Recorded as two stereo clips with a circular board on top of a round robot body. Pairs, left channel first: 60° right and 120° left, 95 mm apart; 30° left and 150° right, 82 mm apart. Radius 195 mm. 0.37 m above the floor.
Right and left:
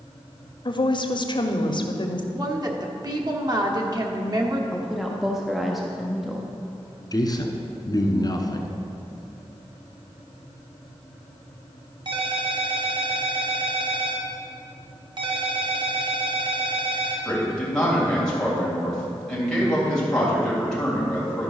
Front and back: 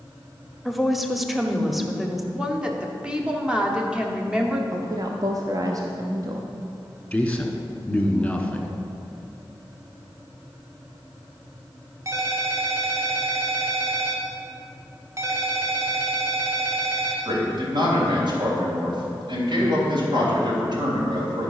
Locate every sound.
0.7 s a woman speaking: 60° right, 1.1 m
2.3 s a woman speaking: 135° left, 1.6 m
4.7 s a woman speaking: 150° right, 1.0 m
7.1 s a man speaking: 40° right, 1.4 m
12.1 s a ringtone: 160° left, 1.2 m
17.2 s a man speaking: 145° right, 3 m